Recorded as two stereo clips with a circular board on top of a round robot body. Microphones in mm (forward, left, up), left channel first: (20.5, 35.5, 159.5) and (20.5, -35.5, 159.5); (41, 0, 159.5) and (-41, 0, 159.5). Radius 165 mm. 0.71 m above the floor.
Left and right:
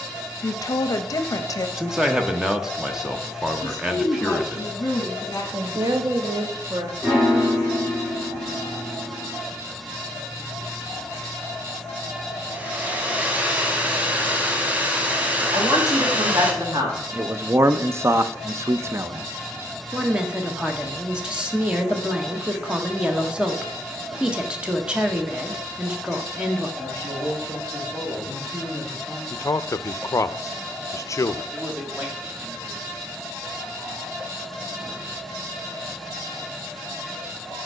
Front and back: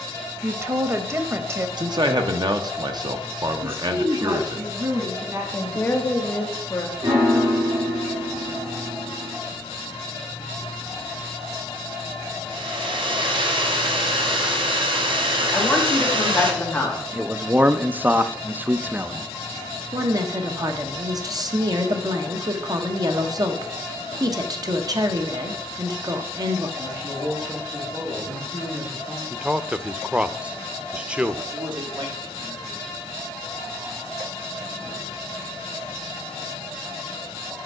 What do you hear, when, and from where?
0.4 s a woman speaking: 125° left, 0.8 m
1.8 s a man speaking: 170° right, 0.8 m
3.6 s a woman speaking: 140° left, 1.5 m
5.5 s a woman speaking: 65° right, 1.3 m
7.0 s a piano: 160° right, 2.5 m
12.5 s a hair dryer: 160° right, 0.9 m
15.5 s a woman speaking: 75° right, 2 m
17.1 s a man speaking: 120° right, 0.6 m
19.9 s a woman speaking: 165° right, 1.1 m
26.8 s a man speaking: 125° right, 2.0 m
29.3 s a man speaking: 105° left, 0.5 m
31.5 s a man speaking: 170° right, 1.8 m